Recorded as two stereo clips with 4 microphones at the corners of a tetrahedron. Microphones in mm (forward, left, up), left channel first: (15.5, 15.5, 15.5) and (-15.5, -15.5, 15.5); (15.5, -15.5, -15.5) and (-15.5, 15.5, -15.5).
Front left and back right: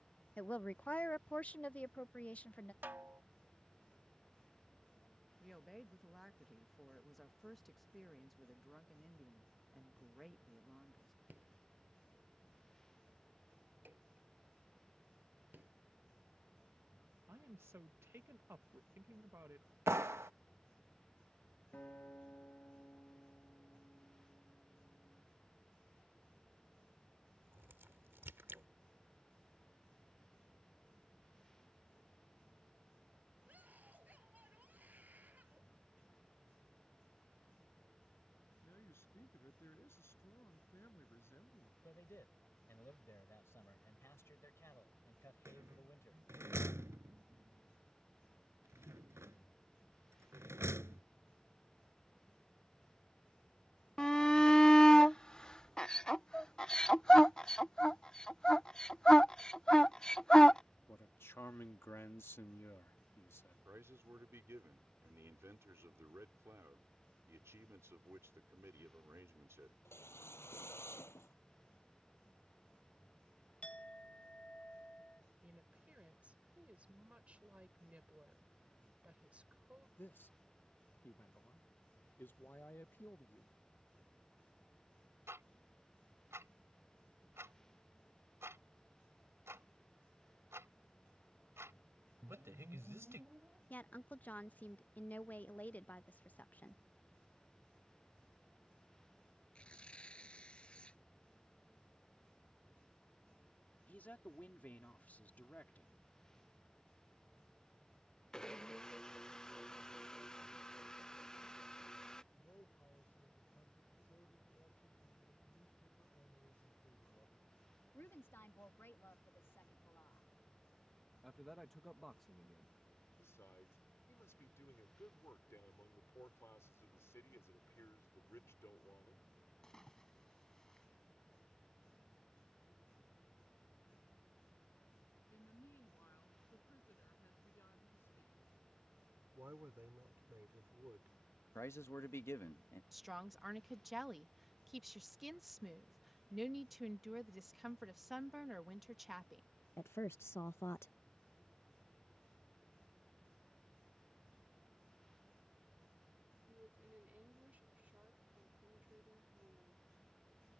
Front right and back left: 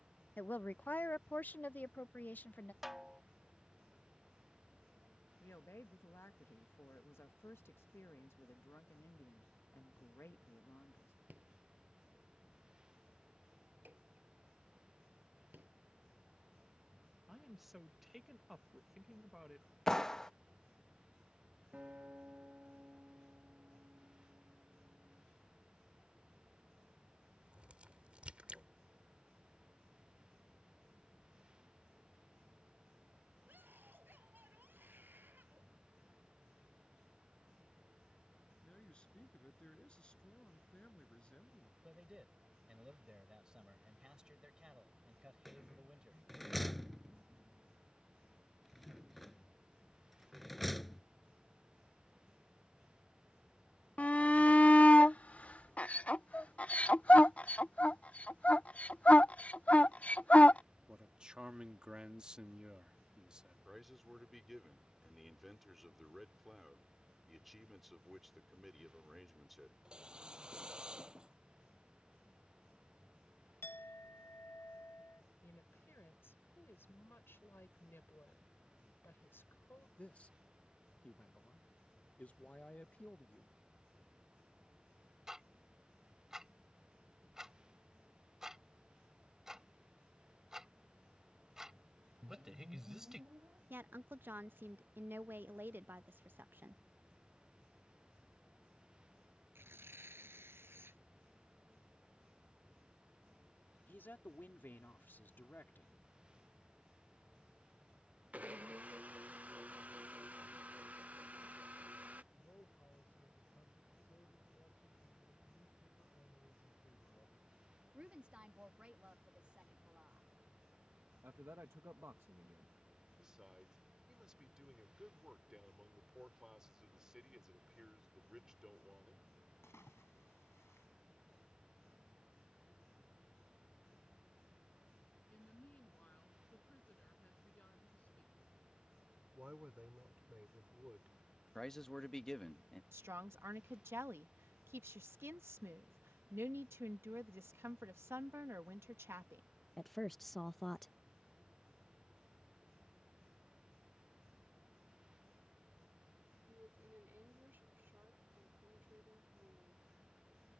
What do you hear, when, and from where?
0.4 s a woman speaking: 10° right
2.8 s a snare drum: 145° right
5.4 s a woman speaking: 40° right
11.3 s a rattle: straight behind
17.3 s a woman speaking: 140° right
19.9 s a clap: 125° right
21.7 s a guitar: 85° left
27.4 s a crack: 165° right
33.5 s a scream: 175° left
38.6 s a man speaking: 20° left
41.8 s a man speaking: 60° left
45.5 s a rattle: 135° right
54.0 s a shout: 15° right
60.9 s a man speaking: 65° left
63.6 s a man speaking: 140° right
69.8 s a whoosh: 65° left
73.6 s a clink: 20° right
75.4 s a woman speaking: 75° right
80.0 s a man speaking: 10° left
85.3 s ticking: 150° right
92.2 s a whoosh: 165° left
93.7 s a woman speaking: 95° left
99.5 s tearing paper: 110° left
103.9 s a man speaking: 5° right
108.3 s a blender: 110° left
112.3 s a man speaking: straight ahead
117.9 s a woman speaking: 75° left
121.2 s a man speaking: 130° left
123.2 s a man speaking: 60° left
129.6 s a splash: 30° right
135.3 s a woman speaking: 10° left
139.3 s a man speaking: 170° right
141.6 s a man speaking: 35° left
142.9 s a woman speaking: 140° left
149.8 s a woman speaking: 40° left
156.5 s a woman speaking: 170° left